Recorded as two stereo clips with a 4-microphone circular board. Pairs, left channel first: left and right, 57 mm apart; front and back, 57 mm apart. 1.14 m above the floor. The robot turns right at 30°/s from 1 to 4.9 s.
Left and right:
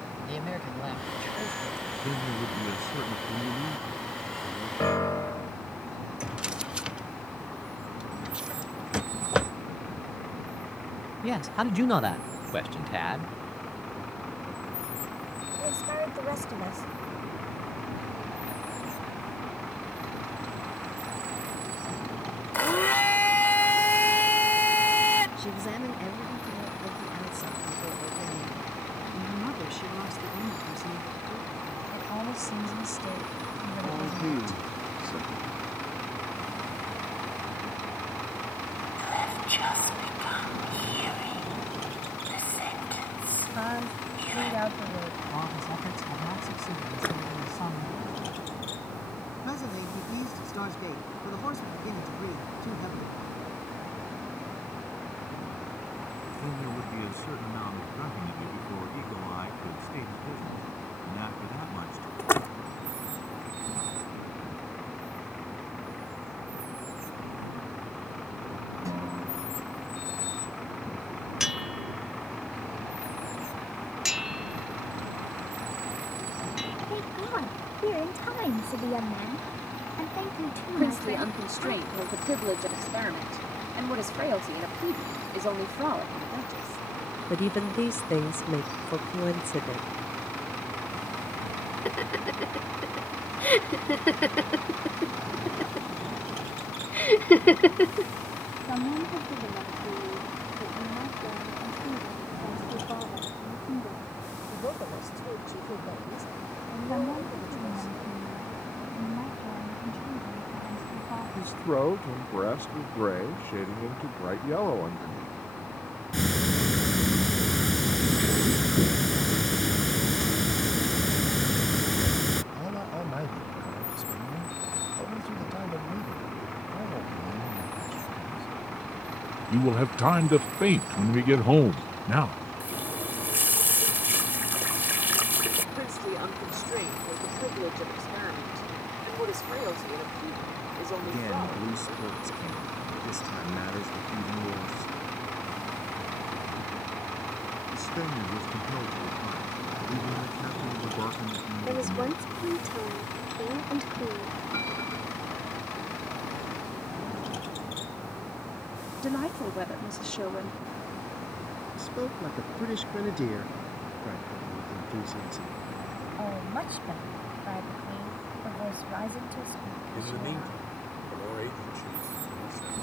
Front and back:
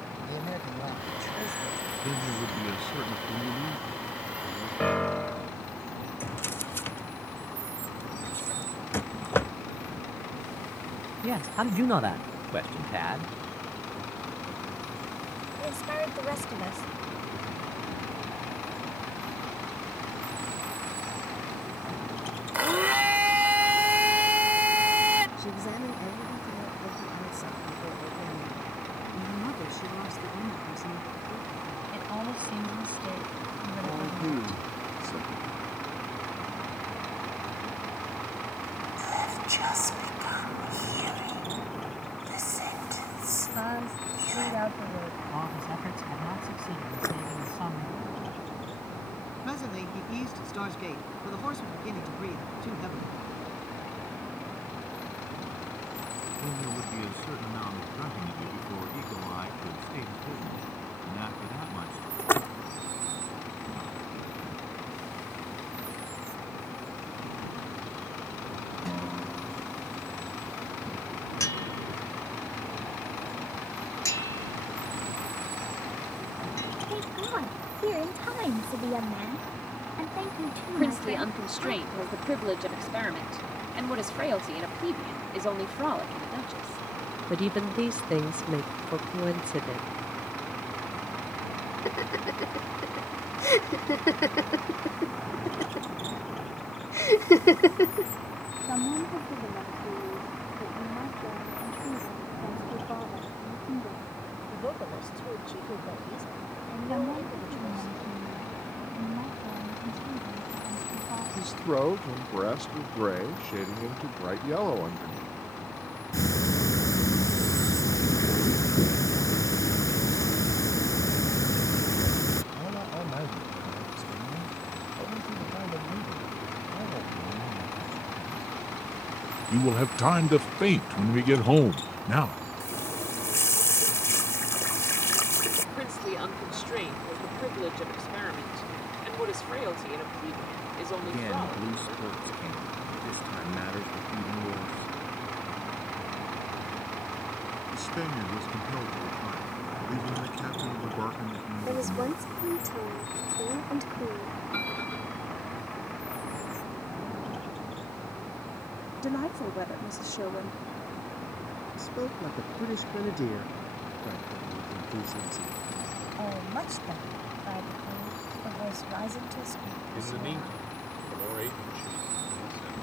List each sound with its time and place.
0.2 s a man speaking: 15° left; by 1.8 s 40° left
1.9 s a man speaking: 45° left; by 3.2 s 85° left
3.3 s a man speaking: 45° right; by 4.7 s 5° right
4.8 s a piano: 70° left; by 5.6 s 75° left
6.2 s a drawer: 25° right
11.2 s a man speaking: 175° right
15.6 s a woman speaking: 85° right
22.5 s a blender: 135° left
25.4 s a woman speaking: 5° left
29.1 s a woman speaking: 5° right
31.9 s a woman speaking: 115° left
33.8 s a man speaking: 160° right
39.0 s whispering: 150° left
43.5 s a woman speaking: 150° right
45.3 s a man speaking: 110° left
46.9 s a splash: 30° left
49.5 s a man speaking: 80° left
56.3 s a man speaking: 50° left
62.2 s a splash: 45° left
68.8 s a guitar: 90° right
71.4 s a bell: 10° right
76.9 s a woman speaking: 125° left
80.8 s a woman speaking: 105° right
87.3 s a woman speaking: 115° left
91.8 s laughter: 30° left
98.7 s a woman speaking: 60° left
104.5 s a woman speaking: 75° left
106.9 s a woman speaking: 165° left
111.3 s a man speaking: 80° left
116.1 s ticking: 5° left
122.5 s a man speaking: 5° right
129.5 s a man speaking: 100° right
132.6 s a running tap: 35° right
135.8 s a woman speaking: 80° right
141.0 s a man speaking: 60° left
147.7 s a man speaking: 95° left
151.7 s a woman speaking: 165° right
154.5 s a bell: 60° left
159.0 s a woman speaking: 15° left
161.8 s a man speaking: 15° right
166.2 s a woman speaking: 155° right
169.9 s a man speaking: 120° left